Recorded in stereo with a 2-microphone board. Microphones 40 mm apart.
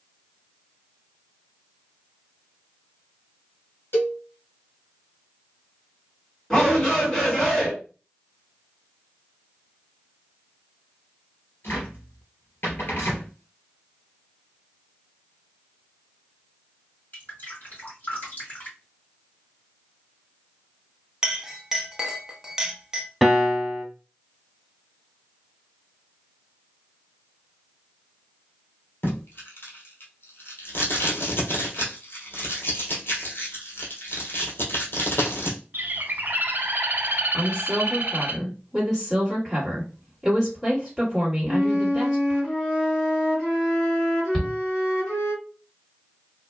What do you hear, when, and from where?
3.9 s a cowbell: 60° left (ahead or behind), 1.5 m
6.5 s a shout: 15° left (ahead or behind), 1.9 m
11.6 s a cupboard door: 60° left (ahead or behind), 2.5 m
17.1 s dripping: 45° left (ahead or behind), 2.5 m
21.2 s a clink: 15° right (ahead or behind), 0.5 m
23.2 s a piano: centre (ahead or behind), 1.4 m
29.0 s tape being pulled: 60° left (ahead or behind), 1.3 m
35.7 s a bird: 50° right (ahead or behind), 0.5 m
37.3 s a woman speaking: 10° right (ahead or behind), 1.5 m
41.5 s a flute: 20° left (ahead or behind), 1.9 m
44.3 s a shout: 10° left (ahead or behind), 1.9 m